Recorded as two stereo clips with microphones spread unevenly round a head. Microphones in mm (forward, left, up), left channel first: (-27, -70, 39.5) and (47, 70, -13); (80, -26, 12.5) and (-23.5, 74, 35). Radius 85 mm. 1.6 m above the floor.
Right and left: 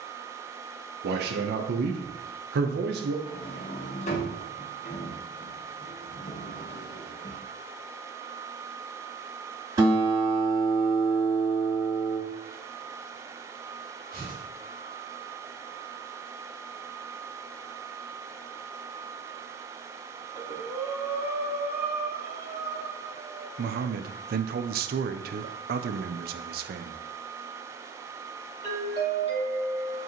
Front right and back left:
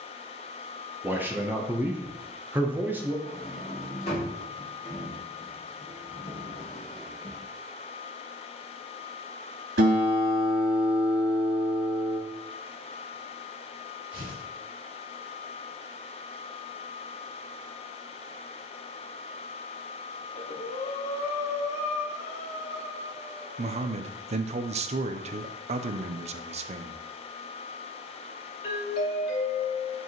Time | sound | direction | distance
1.0 | a man speaking | 60° left | 0.9 m
3.3 | a sliding door | 100° right | 1.3 m
9.8 | a guitar | 135° left | 3 m
14.1 | tearing paper | 145° left | 3.5 m
20.2 | breathing | 30° right | 1.6 m
23.6 | a man speaking | 100° left | 0.6 m
28.6 | a doorbell | 60° right | 3 m